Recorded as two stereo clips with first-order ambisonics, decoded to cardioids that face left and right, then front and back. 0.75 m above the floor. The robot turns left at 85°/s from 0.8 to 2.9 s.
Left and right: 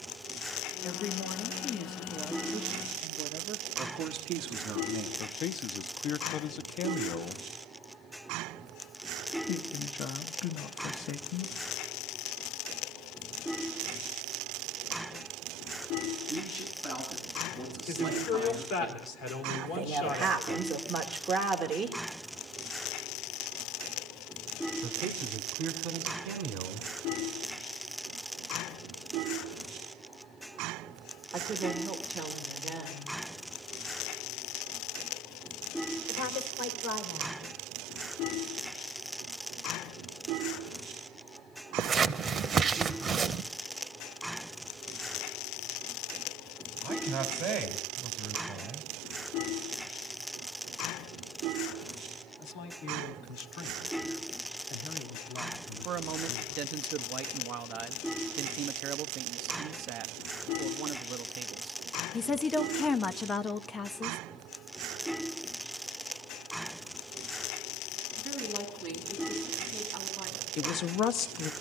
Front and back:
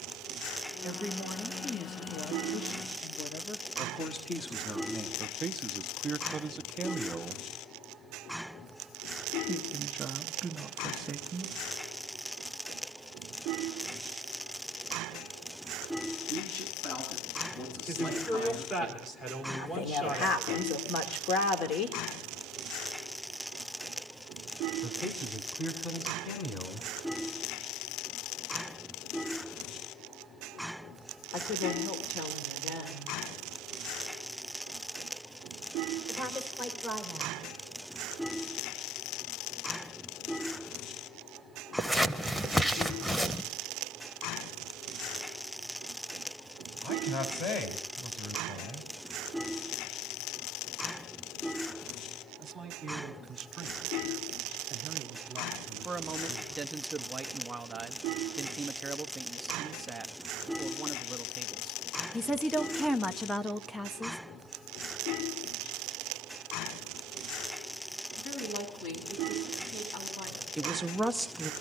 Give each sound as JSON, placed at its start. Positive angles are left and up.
{"t": 0.8, "sound": "a woman speaking", "azimuth_deg": 140, "distance_m": 1.2}
{"t": 3.8, "sound": "a man speaking", "azimuth_deg": -60, "distance_m": 1.3}
{"t": 5.2, "sound": "a man speaking", "azimuth_deg": 110, "distance_m": 0.6}
{"t": 9.5, "sound": "a man speaking", "azimuth_deg": 105, "distance_m": 0.9}
{"t": 16.3, "sound": "a man speaking", "azimuth_deg": -10, "distance_m": 7.5}
{"t": 17.9, "sound": "a man speaking", "azimuth_deg": 65, "distance_m": 2.5}
{"t": 19.5, "sound": "a woman speaking", "azimuth_deg": -25, "distance_m": 2.0}
{"t": 24.8, "sound": "a man speaking", "azimuth_deg": -60, "distance_m": 2.5}
{"t": 31.3, "sound": "a woman speaking", "azimuth_deg": -25, "distance_m": 2.5}
{"t": 36.1, "sound": "a woman speaking", "azimuth_deg": 65, "distance_m": 3.5}
{"t": 41.8, "sound": "scissors", "azimuth_deg": -80, "distance_m": 0.5}
{"t": 46.8, "sound": "a man speaking", "azimuth_deg": -40, "distance_m": 3.5}
{"t": 52.4, "sound": "a man speaking", "azimuth_deg": 100, "distance_m": 1.8}
{"t": 55.9, "sound": "a man speaking", "azimuth_deg": -105, "distance_m": 0.6}
{"t": 62.1, "sound": "a woman speaking", "azimuth_deg": 75, "distance_m": 0.6}
{"t": 68.2, "sound": "a woman speaking", "azimuth_deg": -20, "distance_m": 6.0}
{"t": 70.6, "sound": "a woman speaking", "azimuth_deg": 95, "distance_m": 0.7}